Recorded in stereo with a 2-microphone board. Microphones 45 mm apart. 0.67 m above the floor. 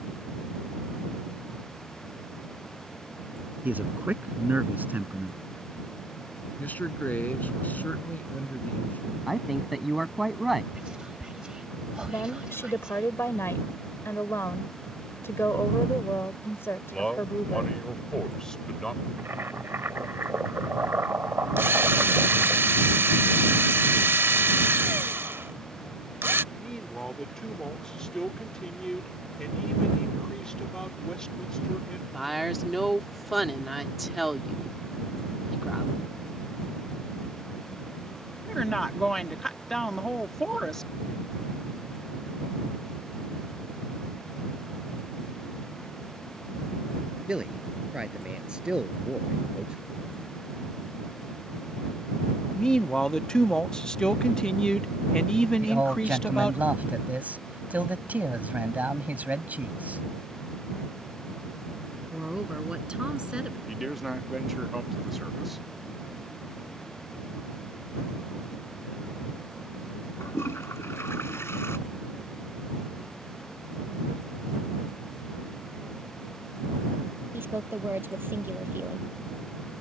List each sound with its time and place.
3.6 s a man speaking: 45° right (ahead or behind)
6.6 s a man speaking: 40° left (ahead or behind)
9.3 s a woman speaking: 5° right (ahead or behind)
10.7 s whispering: 25° right (ahead or behind)
12.1 s a woman speaking: 70° left (ahead or behind)
16.9 s a man speaking: 15° left (ahead or behind)
19.2 s boiling: 70° right (ahead or behind)
21.6 s a drill: 70° right (ahead or behind)
26.5 s a man speaking: 15° left (ahead or behind)
32.1 s a woman speaking: centre (ahead or behind)
38.5 s a woman speaking: 10° left (ahead or behind)
47.3 s a man speaking: 20° right (ahead or behind)
52.5 s a man speaking: 20° left (ahead or behind)
55.6 s a man speaking: 40° right (ahead or behind)
62.1 s a woman speaking: 25° right (ahead or behind)
63.7 s a man speaking: centre (ahead or behind)
70.2 s a toilet flushing: 85° left
77.3 s a woman speaking: 60° right (ahead or behind)